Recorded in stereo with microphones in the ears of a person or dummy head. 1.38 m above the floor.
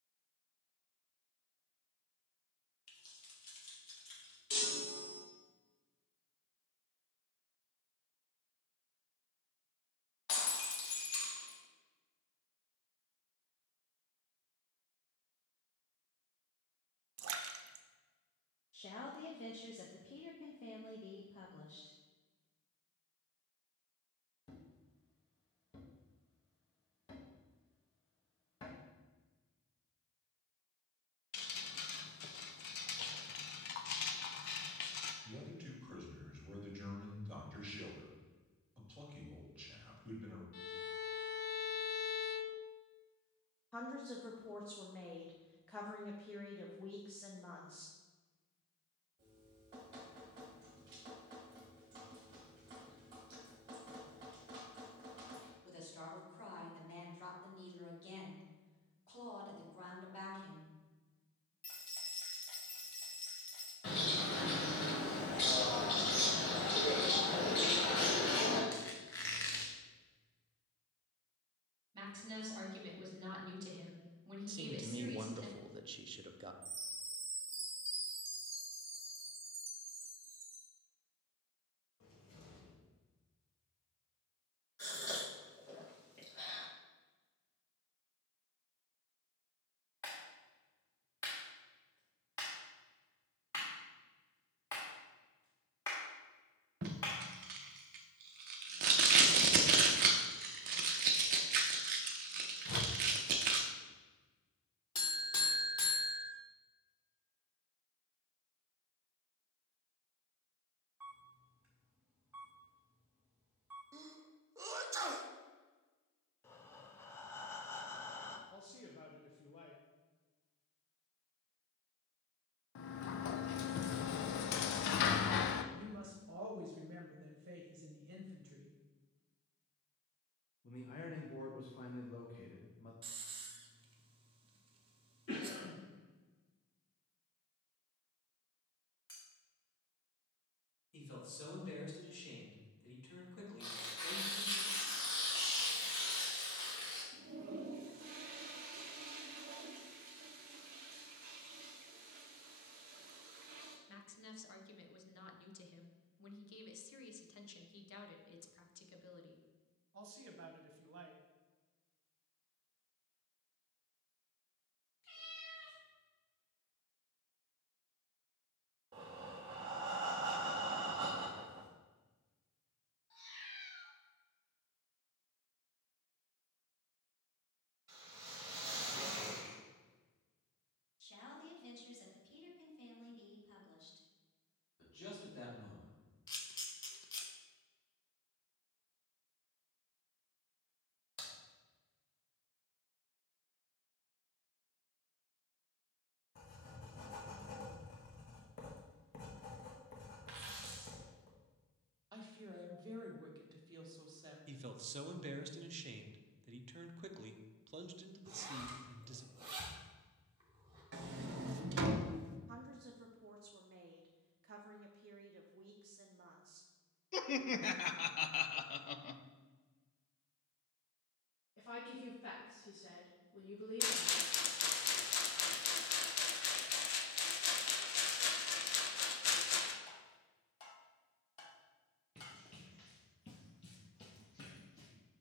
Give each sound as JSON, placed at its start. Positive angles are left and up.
{"t": 2.9, "sound": "keys jangling", "side_deg": 50, "distance_m": 2.0}
{"t": 4.5, "sound": "a chime", "side_deg": 30, "distance_m": 0.9}
{"t": 10.3, "sound": "breaking glass", "side_deg": 70, "distance_m": 1.9}
{"t": 17.2, "sound": "a splash", "side_deg": -80, "distance_m": 0.6}
{"t": 18.7, "sound": "a woman speaking", "side_deg": 35, "distance_m": 0.6}
{"t": 24.5, "sound": "a thud", "side_deg": 25, "distance_m": 0.7}
{"t": 31.3, "sound": "dripping", "side_deg": 50, "distance_m": 0.5}
{"t": 35.2, "sound": "a man speaking", "side_deg": -10, "distance_m": 2.5}
{"t": 40.5, "sound": "a violin", "side_deg": 50, "distance_m": 0.7}
{"t": 43.7, "sound": "a woman speaking", "side_deg": 10, "distance_m": 0.7}
{"t": 49.2, "sound": "dripping", "side_deg": -20, "distance_m": 1.3}
{"t": 55.6, "sound": "a woman speaking", "side_deg": 40, "distance_m": 3.0}
{"t": 61.6, "sound": "keys jangling", "side_deg": 25, "distance_m": 1.4}
{"t": 63.8, "sound": "a bird", "side_deg": 30, "distance_m": 1.3}
{"t": 68.7, "sound": "a squeak", "side_deg": 15, "distance_m": 0.5}
{"t": 71.9, "sound": "a woman speaking", "side_deg": -25, "distance_m": 2.0}
{"t": 74.5, "sound": "a man speaking", "side_deg": -25, "distance_m": 0.5}
{"t": 76.6, "sound": "a chime", "side_deg": -10, "distance_m": 1.1}
{"t": 82.0, "sound": "a cupboard door", "side_deg": 70, "distance_m": 1.7}
{"t": 84.8, "sound": "a gasp", "side_deg": 15, "distance_m": 2.0}
{"t": 90.0, "sound": "a clap", "side_deg": 15, "distance_m": 1.7}
{"t": 96.8, "sound": "tape being pulled", "side_deg": -40, "distance_m": 0.6}
{"t": 102.7, "sound": "a whoosh", "side_deg": 65, "distance_m": 0.7}
{"t": 105.0, "sound": "a buzzer", "side_deg": 25, "distance_m": 1.7}
{"t": 111.0, "sound": "a camera shutter", "side_deg": -10, "distance_m": 1.5}
{"t": 113.9, "sound": "a sneeze", "side_deg": -15, "distance_m": 0.7}
{"t": 116.4, "sound": "breathing", "side_deg": 15, "distance_m": 0.6}
{"t": 118.5, "sound": "a man speaking", "side_deg": 35, "distance_m": 0.9}
{"t": 122.8, "sound": "a sliding door", "side_deg": 60, "distance_m": 0.5}
{"t": 125.7, "sound": "a woman speaking", "side_deg": -60, "distance_m": 0.8}
{"t": 130.6, "sound": "a man speaking", "side_deg": 45, "distance_m": 0.8}
{"t": 133.0, "sound": "a hiss", "side_deg": -30, "distance_m": 0.5}
{"t": 135.3, "sound": "a cough", "side_deg": 60, "distance_m": 1.6}
{"t": 139.1, "sound": "cutlery clinking", "side_deg": 20, "distance_m": 1.5}
{"t": 140.9, "sound": "a man speaking", "side_deg": 85, "distance_m": 3.0}
{"t": 143.6, "sound": "tearing paper", "side_deg": 25, "distance_m": 1.3}
{"t": 147.1, "sound": "a toilet flushing", "side_deg": -45, "distance_m": 0.6}
{"t": 153.9, "sound": "a woman speaking", "side_deg": 65, "distance_m": 0.9}
{"t": 159.9, "sound": "a man speaking", "side_deg": -70, "distance_m": 0.8}
{"t": 165.0, "sound": "a cat meowing", "side_deg": 65, "distance_m": 2.5}
{"t": 168.9, "sound": "breathing", "side_deg": -20, "distance_m": 0.5}
{"t": 173.1, "sound": "a cat meowing", "side_deg": 35, "distance_m": 1.7}
{"t": 177.9, "sound": "a whoosh", "side_deg": -20, "distance_m": 2.5}
{"t": 181.0, "sound": "a woman speaking", "side_deg": 65, "distance_m": 2.5}
{"t": 184.8, "sound": "a man speaking", "side_deg": 65, "distance_m": 3.0}
{"t": 186.3, "sound": "a camera shutter", "side_deg": 20, "distance_m": 0.8}
{"t": 191.2, "sound": "a crack", "side_deg": 30, "distance_m": 1.5}
{"t": 196.3, "sound": "writing", "side_deg": 45, "distance_m": 1.1}
{"t": 200.3, "sound": "a dropped coin", "side_deg": -25, "distance_m": 1.0}
{"t": 202.1, "sound": "a woman speaking", "side_deg": -20, "distance_m": 1.0}
{"t": 204.5, "sound": "a man speaking", "side_deg": -35, "distance_m": 0.6}
{"t": 208.2, "sound": "a zipper", "side_deg": -25, "distance_m": 1.6}
{"t": 210.9, "sound": "a sliding door", "side_deg": -60, "distance_m": 0.7}
{"t": 212.5, "sound": "a woman speaking", "side_deg": -55, "distance_m": 0.5}
{"t": 217.1, "sound": "laughter", "side_deg": 45, "distance_m": 0.5}
{"t": 221.6, "sound": "a woman speaking", "side_deg": 80, "distance_m": 1.9}
{"t": 223.8, "sound": "a rattle", "side_deg": 70, "distance_m": 0.9}
{"t": 229.9, "sound": "tapping", "side_deg": 35, "distance_m": 1.5}
{"t": 232.2, "sound": "running footsteps", "side_deg": 0, "distance_m": 1.7}